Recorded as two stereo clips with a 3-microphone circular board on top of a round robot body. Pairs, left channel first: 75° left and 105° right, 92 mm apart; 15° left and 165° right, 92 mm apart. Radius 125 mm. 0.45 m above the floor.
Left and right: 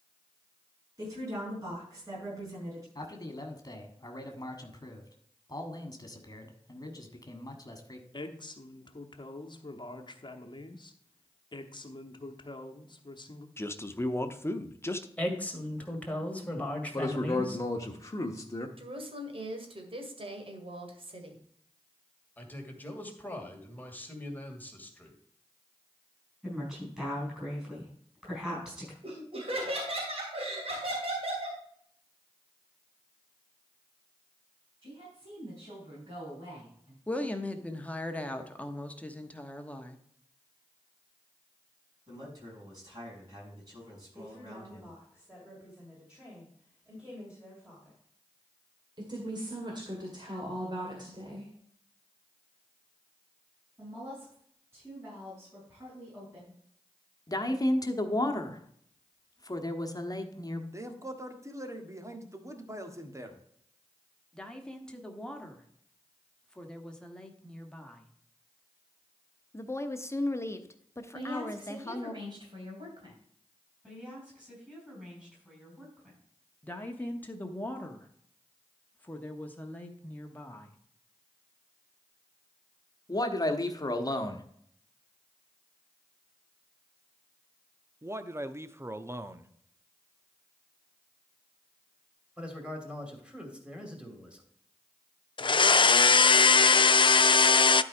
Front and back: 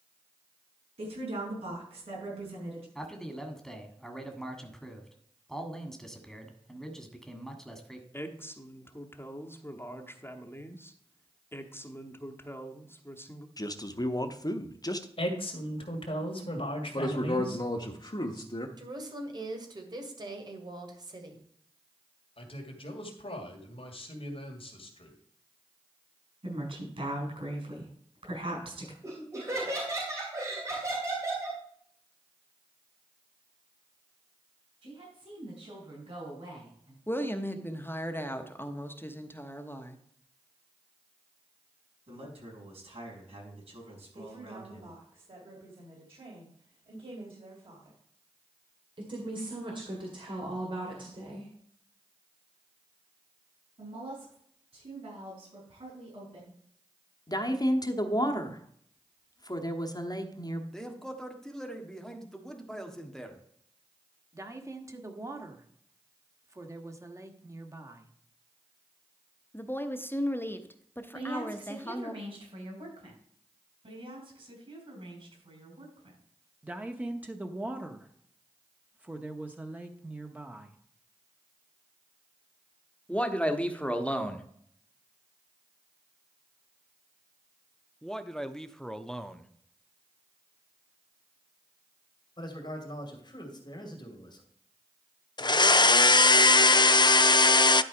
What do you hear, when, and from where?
1.0 s a woman speaking: 160° right, 4.5 m
3.0 s a man speaking: 100° left, 1.8 m
8.1 s a woman speaking: 75° left, 1.1 m
13.6 s a man speaking: 25° left, 0.9 m
15.2 s a woman speaking: straight ahead, 2 m
16.9 s a man speaking: 30° left, 1.2 m
18.8 s a woman speaking: 125° right, 2 m
22.4 s a man speaking: 5° left, 2 m
26.4 s a woman speaking: 175° left, 6 m
29.0 s laughter: 110° right, 3 m
34.8 s a woman speaking: 155° right, 4 m
37.1 s a woman speaking: 25° left, 1.3 m
42.1 s a man speaking: 155° right, 5.5 m
44.1 s a woman speaking: straight behind, 3 m
49.0 s a woman speaking: 140° right, 2 m
53.8 s a woman speaking: 170° right, 5 m
57.3 s a woman speaking: 40° left, 1.4 m
60.7 s a man speaking: 65° right, 1.7 m
64.3 s a woman speaking: 155° left, 1.6 m
69.5 s a woman speaking: 55° left, 1.1 m
71.1 s a woman speaking: 140° right, 4 m
73.8 s a woman speaking: 175° left, 5 m
76.6 s a woman speaking: 135° left, 1.0 m
83.1 s a man speaking: 85° left, 1.3 m
88.0 s a man speaking: 65° right, 0.8 m
92.4 s a man speaking: 25° right, 3 m
95.4 s a blender: 50° left, 0.5 m